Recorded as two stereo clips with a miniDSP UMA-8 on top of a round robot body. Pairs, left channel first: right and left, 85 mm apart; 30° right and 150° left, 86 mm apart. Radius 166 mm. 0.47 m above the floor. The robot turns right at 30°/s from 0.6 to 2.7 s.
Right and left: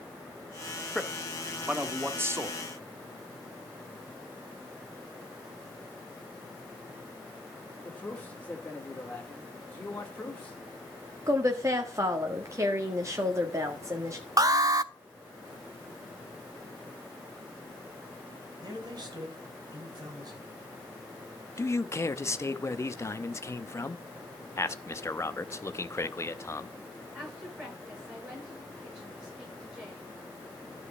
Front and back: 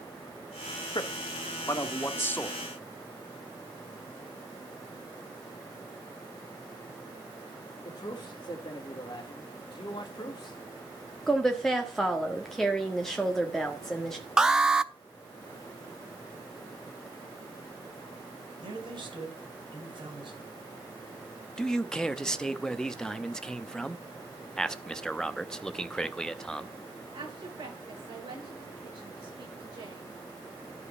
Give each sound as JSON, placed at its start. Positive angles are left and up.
{"t": 0.9, "sound": "a man speaking", "azimuth_deg": -5, "distance_m": 1.4}
{"t": 7.8, "sound": "a man speaking", "azimuth_deg": -20, "distance_m": 2.5}
{"t": 11.3, "sound": "a woman speaking", "azimuth_deg": 55, "distance_m": 1.7}
{"t": 14.4, "sound": "an alarm", "azimuth_deg": 70, "distance_m": 0.8}
{"t": 18.6, "sound": "a man speaking", "azimuth_deg": 130, "distance_m": 4.0}
{"t": 21.6, "sound": "a man speaking", "azimuth_deg": -105, "distance_m": 1.0}
{"t": 27.1, "sound": "a woman speaking", "azimuth_deg": 170, "distance_m": 9.0}